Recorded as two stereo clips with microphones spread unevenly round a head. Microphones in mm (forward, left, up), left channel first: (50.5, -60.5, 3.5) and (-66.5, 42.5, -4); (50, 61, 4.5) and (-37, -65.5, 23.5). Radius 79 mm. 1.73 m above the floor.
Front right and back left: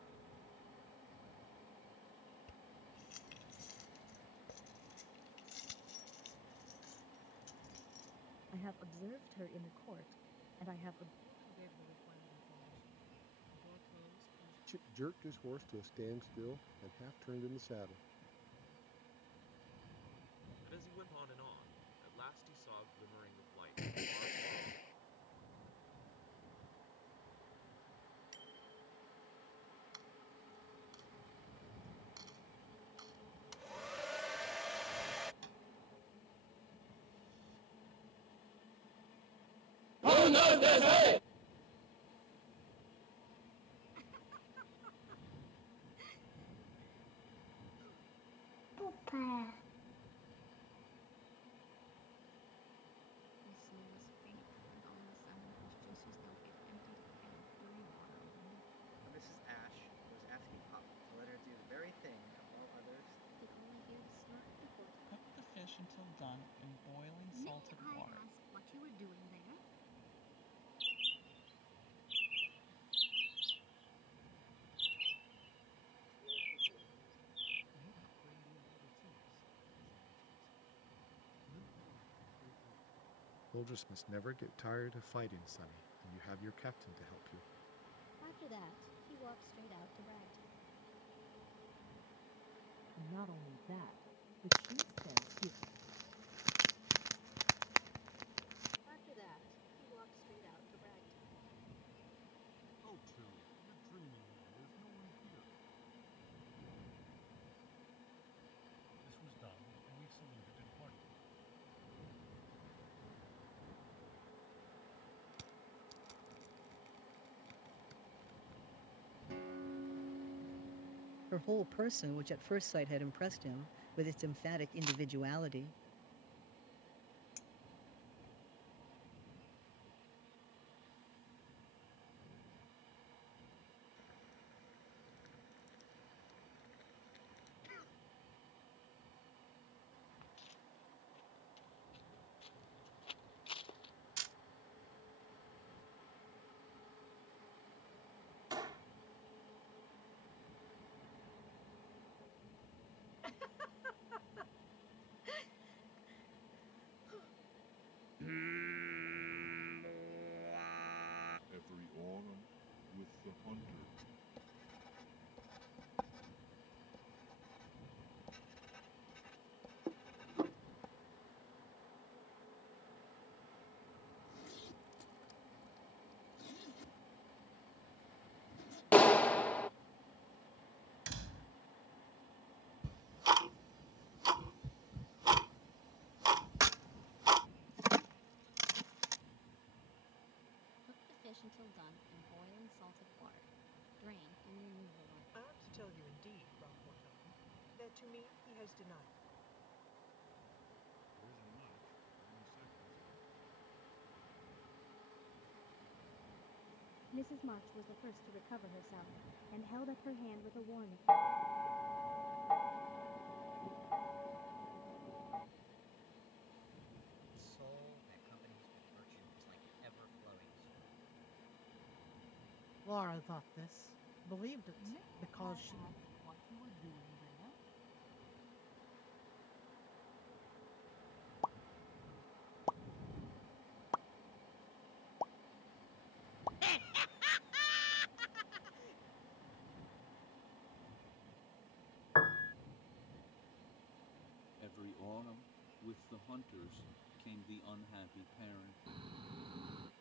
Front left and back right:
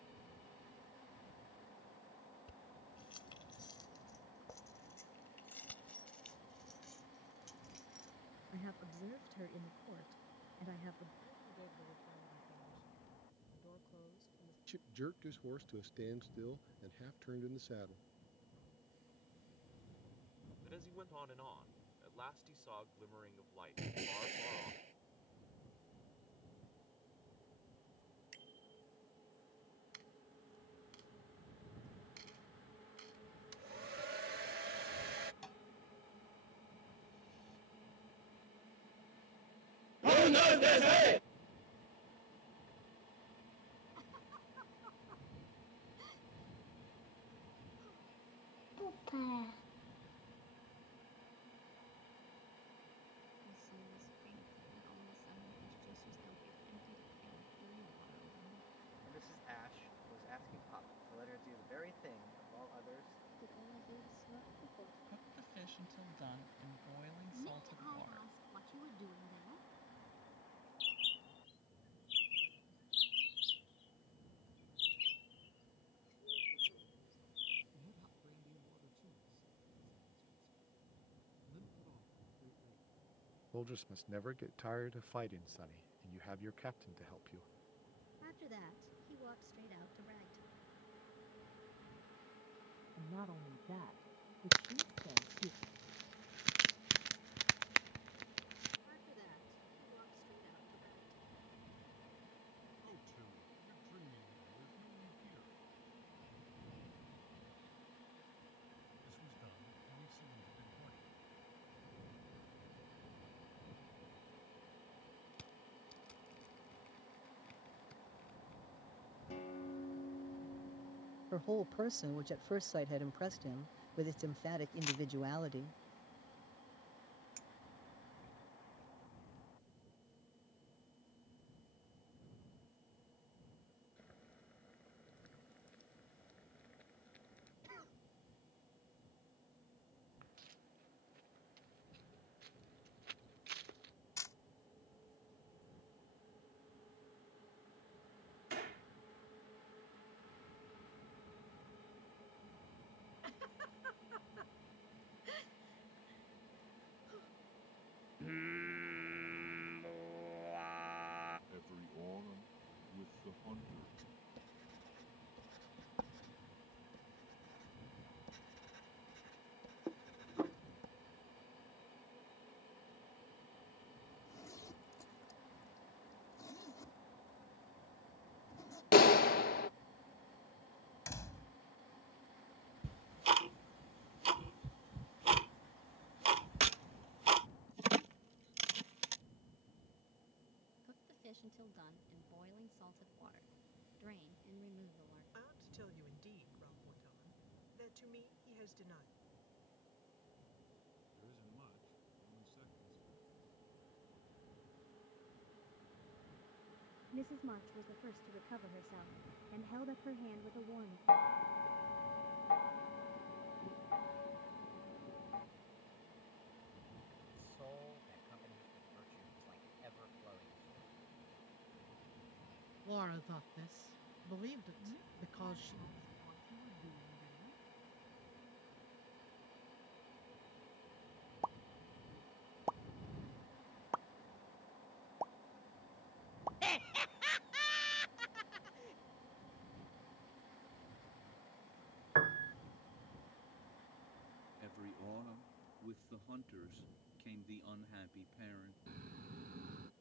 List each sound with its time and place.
2.5 s keys jangling: straight ahead; by 8.2 s 40° right
8.5 s a woman speaking: 145° right
11.2 s a woman speaking: 120° left
14.7 s a man speaking: 150° right
20.6 s a man speaking: 40° right
23.8 s an explosion: 80° right
28.3 s a bicycle bell: 160° right
29.9 s a dropped coin: 155° right
33.5 s a hair dryer: 130° right
35.4 s a thud: 145° left
40.0 s a shout: 165° right
44.0 s a giggle: 170° left
48.8 s a child speaking: 15° left
53.5 s a woman speaking: 80° right
59.0 s a man speaking: 155° left
63.3 s a woman speaking: 125° left
65.1 s a woman speaking: 90° right
67.3 s a woman speaking: 175° left
70.8 s a bird: 50° left
77.7 s a man speaking: straight behind
83.5 s a man speaking: 45° right
88.2 s a woman speaking: 100° right
93.0 s a woman speaking: straight behind
94.5 s a crack: 150° right
98.9 s a woman speaking: 125° right
102.8 s a man speaking: 105° right
109.0 s a man speaking: 125° right
115.3 s crushing: 140° left
119.3 s a guitar: 105° left
121.3 s a man speaking: 175° left
124.8 s crumpling: 95° left
127.4 s a clink: 90° right
134.0 s boiling: 25° right
137.6 s a cough: 55° right
140.2 s footsteps: 90° right; by 143.9 s 100° right
144.2 s a camera shutter: 130° left
148.5 s a gunshot: 155° right
153.2 s a giggle: 125° right
158.2 s singing: 155° left
161.5 s a man speaking: straight behind
164.0 s writing: 125° right
169.9 s dishes clattering: 175° right
174.1 s a zipper: 15° right
178.9 s a clap: 35° left
181.1 s a door slam: 130° left
182.8 s ticking: 160° right
186.6 s a crack: 155° right
190.8 s a woman speaking: 170° right
195.3 s a woman speaking: 125° right
201.1 s a man speaking: 175° left
207.1 s a woman speaking: 85° right
211.1 s a bell: 40° left
217.3 s a man speaking: 160° left
222.8 s a man speaking: 115° right
224.8 s a woman speaking: 125° right
231.4 s a pop: 75° right
236.6 s laughter: 30° right
242.2 s a piano: 95° right
244.6 s a man speaking: 95° right
248.9 s snoring: 160° right